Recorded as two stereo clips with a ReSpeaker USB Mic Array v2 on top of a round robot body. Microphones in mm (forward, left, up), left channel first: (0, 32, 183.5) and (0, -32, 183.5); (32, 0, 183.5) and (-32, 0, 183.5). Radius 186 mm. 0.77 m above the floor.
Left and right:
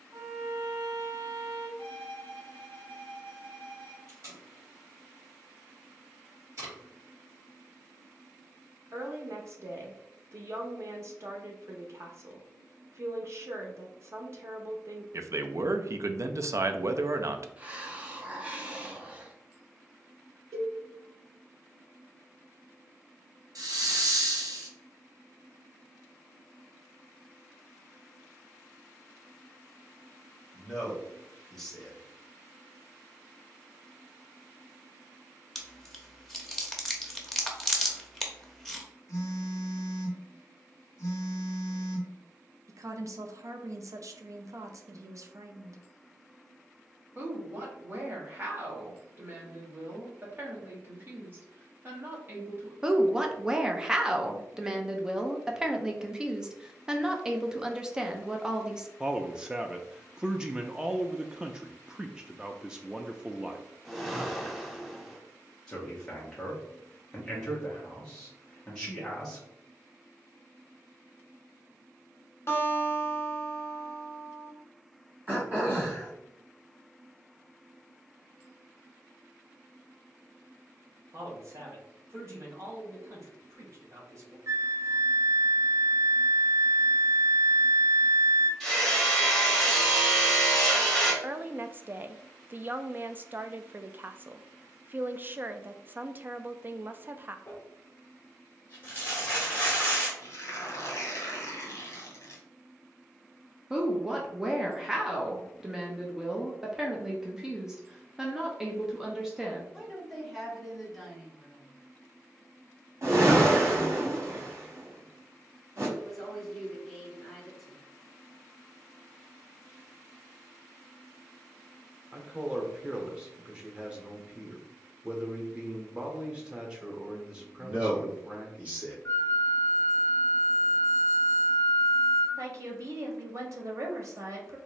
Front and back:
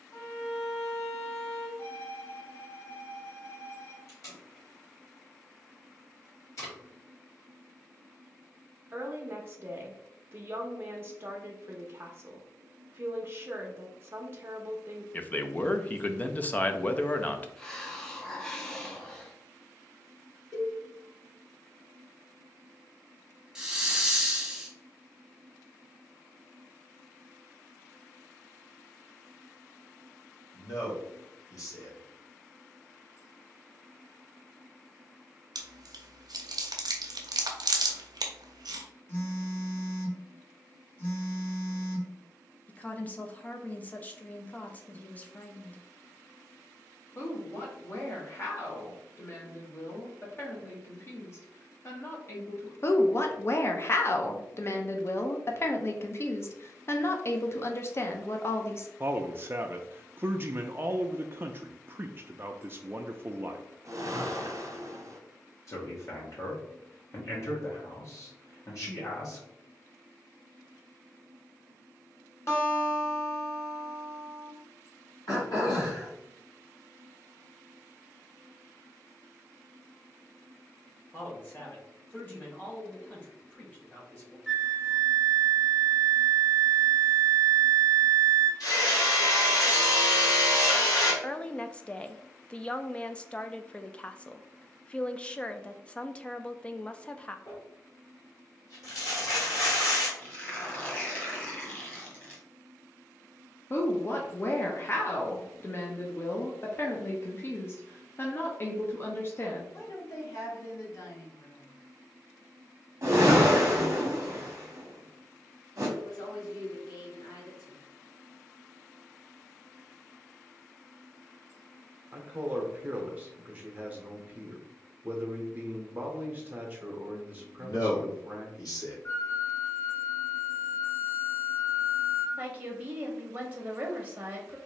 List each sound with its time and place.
0.1 s a violin: 50° right, 1.4 m
1.8 s a violin: 55° right, 0.7 m
4.1 s tape being pulled: 45° right, 2.0 m
8.9 s a woman speaking: 125° right, 0.7 m
15.1 s a man speaking: 60° right, 0.5 m
17.6 s a hiss: 65° right, 1.0 m
20.5 s a cowbell: 45° right, 1.9 m
23.6 s a hiss: 100° right, 1.0 m
30.5 s a man speaking: 10° left, 1.8 m
35.5 s chewing: straight behind, 0.6 m
39.1 s a phone buzzing: 55° left, 1.3 m
42.7 s a woman speaking: 65° right, 0.7 m
47.1 s a woman speaking: 40° right, 1.6 m
52.8 s a woman speaking: 15° right, 0.7 m
59.0 s a man speaking: 160° right, 0.6 m
63.9 s a whoosh: 175° right, 1.1 m
65.7 s a man speaking: 10° left, 1.3 m
72.5 s a guitar: 45° left, 1.1 m
75.3 s throat clearing: 25° right, 1.3 m
81.1 s a man speaking: 55° right, 2.0 m
84.5 s a flute: 95° right, 1.1 m
88.6 s hammering: 10° left, 1.7 m
91.2 s a woman speaking: 60° right, 0.5 m
97.5 s crumpling: 30° left, 1.2 m
100.2 s tearing paper: 50° left, 1.6 m
103.7 s a woman speaking: 10° right, 0.8 m
109.7 s a woman speaking: straight ahead, 1.7 m
113.0 s a whoosh: 135° right, 0.8 m
116.0 s a woman speaking: 5° right, 2.0 m
122.1 s a man speaking: 150° right, 1.1 m
127.6 s a man speaking: 25° right, 1.8 m
129.1 s a flute: 50° left, 0.8 m
132.4 s a woman speaking: 115° right, 0.9 m